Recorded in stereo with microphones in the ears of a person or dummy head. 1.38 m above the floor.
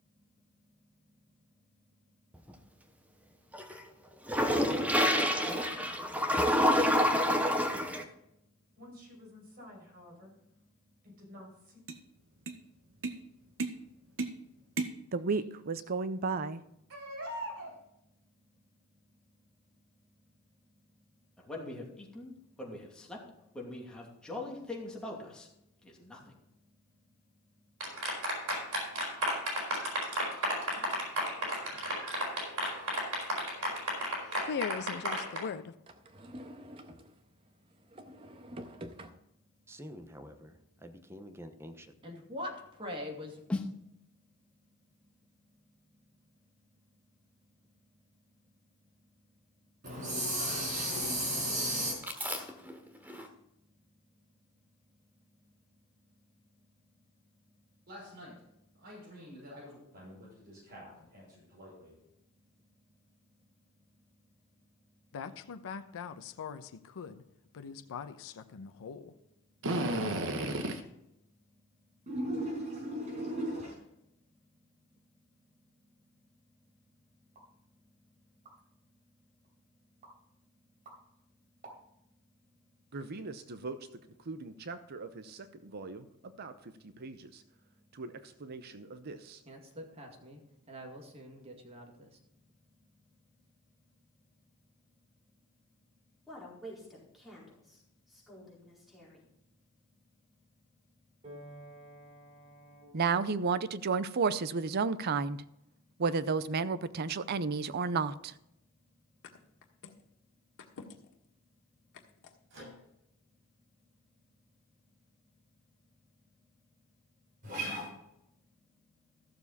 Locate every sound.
2.3 s a toilet flushing: 10° right (ahead or behind), 1.0 m
8.8 s a woman speaking: 45° right (ahead or behind), 6.5 m
11.9 s tapping: 65° right (ahead or behind), 1.0 m
15.1 s a woman speaking: 45° right (ahead or behind), 0.6 m
16.9 s a baby crying: 75° right (ahead or behind), 3 m
21.4 s a man speaking: 5° left (ahead or behind), 2.5 m
27.8 s a clap: 85° right, 4.5 m
34.4 s a woman speaking: 50° left (ahead or behind), 0.6 m
35.9 s a drawer: 25° right (ahead or behind), 0.7 m
39.7 s a man speaking: 15° right (ahead or behind), 1.0 m
42.0 s a woman speaking: 25° right (ahead or behind), 2.5 m
43.5 s a snare drum: 5° left (ahead or behind), 0.9 m
49.8 s a hiss: 40° right (ahead or behind), 4 m
52.0 s chewing: 10° right (ahead or behind), 1.3 m
57.9 s a man speaking: 50° right (ahead or behind), 5.5 m
59.9 s a man speaking: 50° right (ahead or behind), 7 m
65.1 s a woman speaking: 70° left (ahead or behind), 0.7 m
69.6 s a drill: 65° right (ahead or behind), 1.2 m
72.1 s a splash: 35° right (ahead or behind), 4.5 m
77.3 s a pop: 40° right (ahead or behind), 3 m
82.9 s a man speaking: 55° right (ahead or behind), 0.6 m
89.5 s a man speaking: 35° right (ahead or behind), 2 m
96.3 s a woman speaking: centre (ahead or behind), 4.5 m
101.2 s a piano: 35° right (ahead or behind), 4 m
102.9 s a woman speaking: 50° right (ahead or behind), 0.5 m
109.2 s a thud: 60° left (ahead or behind), 1.5 m
112.5 s a microwave: 65° right (ahead or behind), 7.5 m
117.4 s a guitar: 45° right (ahead or behind), 6.5 m